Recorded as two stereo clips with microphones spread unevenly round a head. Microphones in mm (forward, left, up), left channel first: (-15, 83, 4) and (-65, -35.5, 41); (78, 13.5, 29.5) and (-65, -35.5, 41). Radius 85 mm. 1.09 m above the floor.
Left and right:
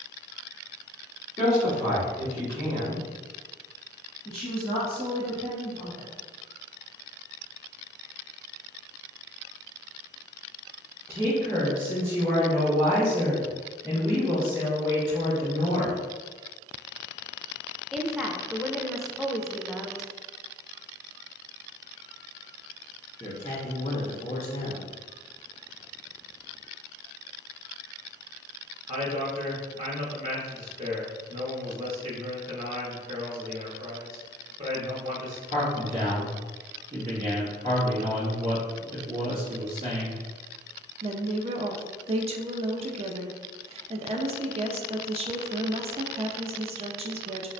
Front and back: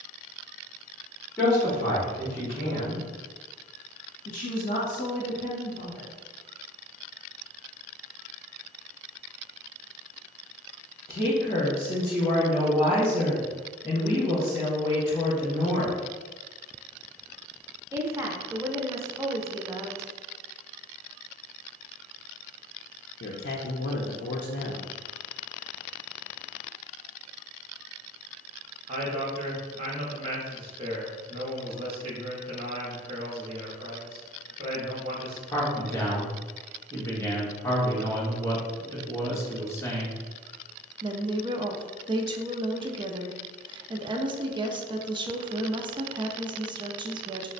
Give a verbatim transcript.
Justify it if you can. But she was not solely dependent on it. Take her, since you are no wiser, and we will sail away toward the north. In fact, the women must always be loved. They're attacking one of the forts now. Hi, Doctor. I'm not the man to despair. No one was less ignorant than I of the perils of the Enterprise. But I don't want to... Hark me down, he began, hardly knowing what it was he was saying. Then they were off, they two alone together, and Annesley guessed that the chauffeur must have had his instructions read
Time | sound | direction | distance
1.4 | a man speaking | 60° right | 1.9 m
4.2 | a woman speaking | 15° right | 1.1 m
11.1 | a woman speaking | 30° right | 1.3 m
17.9 | a woman speaking | 135° left | 0.6 m
23.2 | a man speaking | straight ahead | 0.6 m
28.9 | a man speaking | 150° right | 0.8 m
35.5 | a man speaking | 55° right | 1.3 m
41.0 | a woman speaking | 130° right | 0.5 m